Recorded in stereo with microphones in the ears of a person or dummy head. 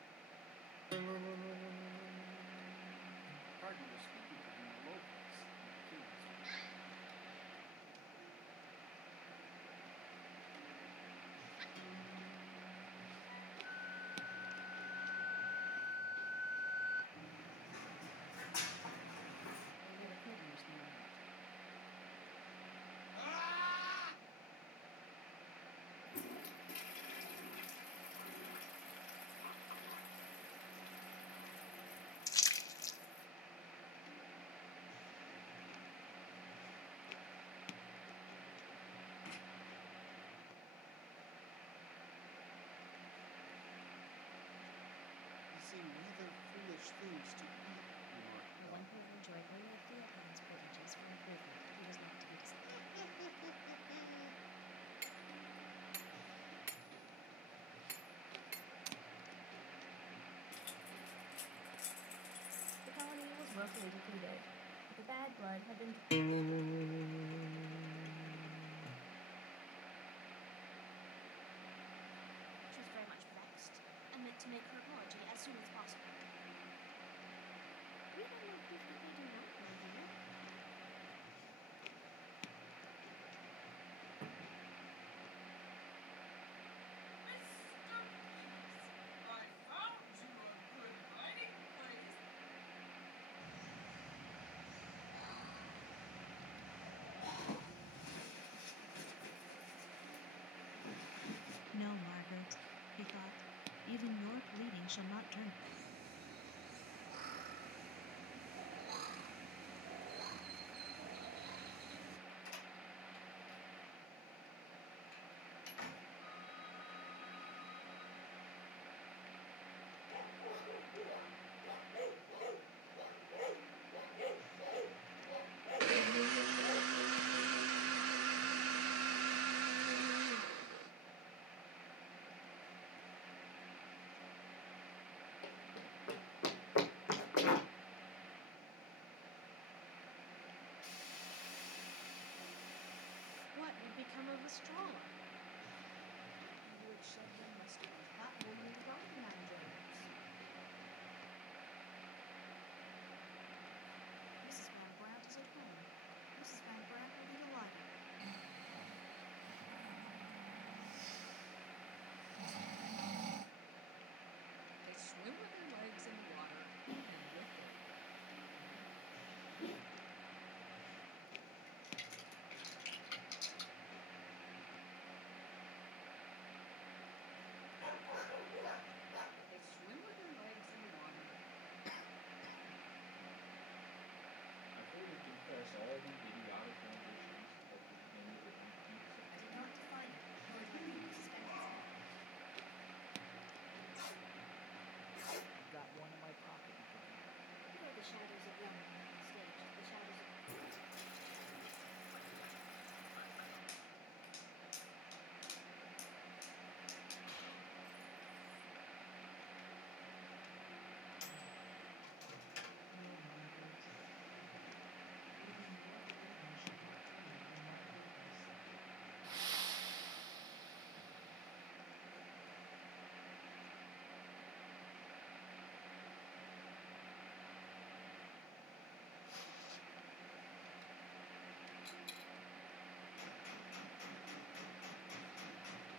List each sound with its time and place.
0.9 s a guitar: 20° right (ahead or behind), 0.7 m
3.6 s a man speaking: 5° right (ahead or behind), 2.5 m
6.4 s a bird: 5° right (ahead or behind), 0.7 m
11.8 s a guitar: 75° left (ahead or behind), 4 m
13.3 s a flute: 65° left (ahead or behind), 6.5 m
17.1 s running footsteps: 65° left (ahead or behind), 5 m; by 19.7 s 80° left, 6.5 m
19.8 s a woman speaking: 30° left (ahead or behind), 2.5 m
23.1 s a scream: 75° left (ahead or behind), 7 m
26.1 s a toilet flushing: 50° left (ahead or behind), 2 m
32.3 s a splash: 15° left (ahead or behind), 0.6 m
39.2 s writing: 80° left, 4.5 m
45.5 s a man speaking: 60° right (ahead or behind), 0.8 m
48.6 s a woman speaking: 60° left (ahead or behind), 1.0 m
52.6 s laughter: 80° left, 1.3 m
55.0 s hammering: 10° right (ahead or behind), 1.9 m
58.9 s scissors: 60° right (ahead or behind), 1.0 m
60.5 s keys jangling: 65° left (ahead or behind), 1.0 m
62.9 s a woman speaking: 15° right (ahead or behind), 1.1 m
66.1 s a guitar: 35° left (ahead or behind), 0.8 m
72.7 s a woman speaking: 80° right, 1.3 m
78.1 s a woman speaking: 50° left (ahead or behind), 0.6 m
84.2 s a cupboard door: 35° right (ahead or behind), 0.6 m
87.3 s a shout: 80° left, 6 m
93.4 s laughter: 85° left, 7.5 m
97.2 s a zipper: 70° left (ahead or behind), 6 m
101.7 s a woman speaking: 70° left (ahead or behind), 0.5 m
105.6 s laughter: 50° right (ahead or behind), 0.8 m
112.3 s a door slam: 80° left, 3.5 m
116.2 s a phone ringing: 65° left (ahead or behind), 2.5 m
120.1 s a dog barking: 45° left (ahead or behind), 3 m
125.8 s a blender: 70° right (ahead or behind), 0.9 m
135.4 s running footsteps: 65° left (ahead or behind), 3 m; by 137.7 s 70° left (ahead or behind), 4 m
140.8 s a hiss: 45° left (ahead or behind), 3.5 m
143.6 s a woman speaking: 80° right, 1.1 m
146.6 s a woman speaking: 50° right (ahead or behind), 0.8 m
148.2 s a woman speaking: 85° left, 6 m
154.4 s a woman speaking: 85° left, 1.1 m
158.2 s snoring: 40° right (ahead or behind), 1.2 m
164.9 s a woman speaking: 75° right (ahead or behind), 1.0 m
166.9 s a whoosh: 35° left (ahead or behind), 2 m
171.7 s a crack: 80° left, 5 m
177.8 s a dog barking: 80° left, 6 m
179.5 s a woman speaking: 5° left (ahead or behind), 3 m
181.8 s a cough: 40° left (ahead or behind), 1.2 m
184.8 s a man speaking: 40° left (ahead or behind), 3 m
189.3 s a woman speaking: 50° left (ahead or behind), 4.5 m
190.7 s a shout: 65° left (ahead or behind), 3 m
193.9 s tape being pulled: 55° left (ahead or behind), 1.8 m
195.6 s a man speaking: 10° left (ahead or behind), 0.6 m
197.7 s a woman speaking: 30° left (ahead or behind), 3 m
200.4 s a toilet flushing: 60° left (ahead or behind), 6.5 m
203.7 s a pop: 50° left (ahead or behind), 3.5 m
207.3 s a gunshot: 20° left (ahead or behind), 2.5 m
211.2 s a microwave: 70° left (ahead or behind), 3 m
212.9 s a woman speaking: 70° left (ahead or behind), 3.5 m
219.2 s breathing: 20° right (ahead or behind), 0.6 m
229.2 s a zipper: 80° left, 7 m
231.8 s a dropped coin: 30° left (ahead or behind), 1.8 m
233.2 s a gunshot: 60° left (ahead or behind), 5 m